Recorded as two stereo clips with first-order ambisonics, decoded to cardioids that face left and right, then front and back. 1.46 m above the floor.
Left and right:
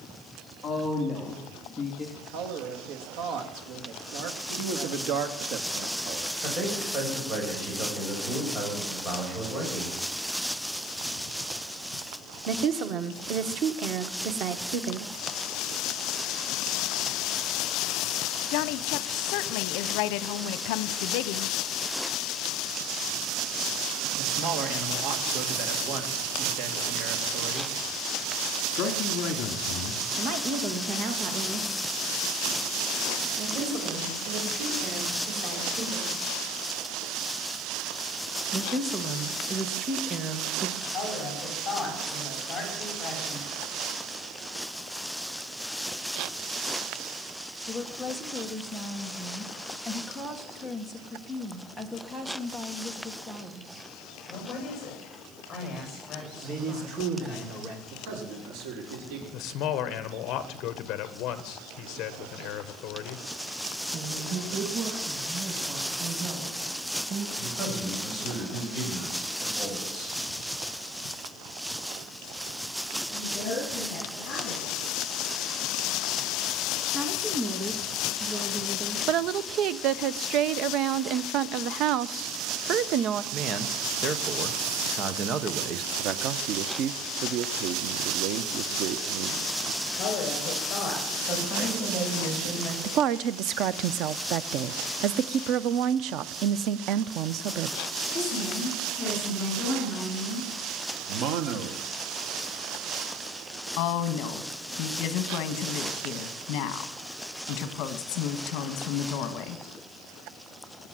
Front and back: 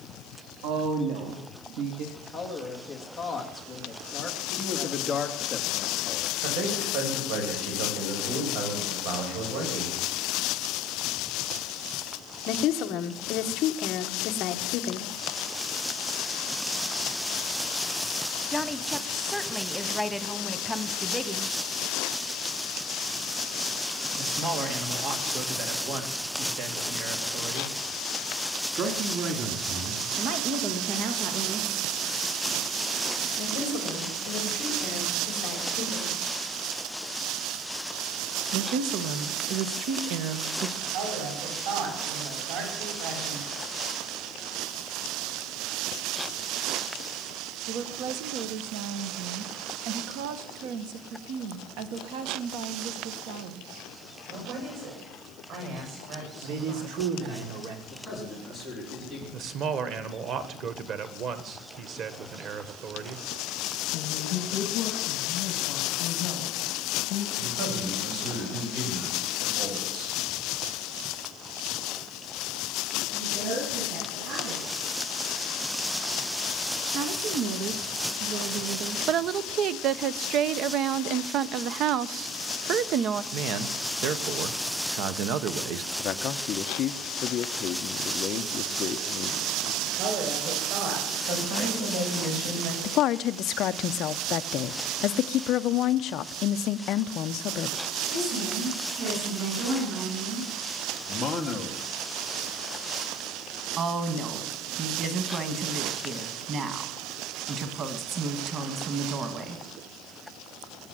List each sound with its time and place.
0.6 s a woman speaking: 165° left, 2.5 m; by 2.0 s straight behind, 2 m
2.1 s a woman speaking: 90° right, 2.5 m
4.6 s a man speaking: 80° right, 2.0 m
6.4 s a man speaking: 160° right, 6.5 m
12.5 s a woman speaking: 45° right, 1.2 m
18.5 s a woman speaking: 90° left, 0.8 m
24.2 s a man speaking: 125° right, 2.5 m
28.7 s a man speaking: 130° left, 3 m
30.2 s a woman speaking: 135° right, 2.5 m
33.4 s a woman speaking: 50° right, 4.5 m
38.5 s a woman speaking: 160° right, 1.4 m
40.8 s a woman speaking: 165° left, 7 m
47.7 s a woman speaking: 175° right, 1.6 m
54.3 s a woman speaking: 155° left, 8 m
56.4 s a man speaking: 155° right, 3 m
57.9 s a man speaking: 85° right, 4.5 m
59.3 s a man speaking: 130° left, 1.3 m
63.9 s a woman speaking: 35° right, 2 m
67.4 s a man speaking: 160° right, 8.5 m
73.1 s a woman speaking: 135° left, 10 m
76.9 s a woman speaking: 165° right, 1.7 m
79.1 s a woman speaking: 135° right, 0.6 m
83.3 s a man speaking: 145° right, 1.0 m
86.0 s a man speaking: 55° right, 0.9 m
89.8 s a woman speaking: 135° left, 5.5 m
91.3 s a woman speaking: 160° right, 8.5 m
92.8 s a woman speaking: 50° right, 0.6 m
98.1 s a woman speaking: 140° left, 8 m
101.1 s a man speaking: 75° right, 1.3 m
103.8 s a woman speaking: 120° left, 1.6 m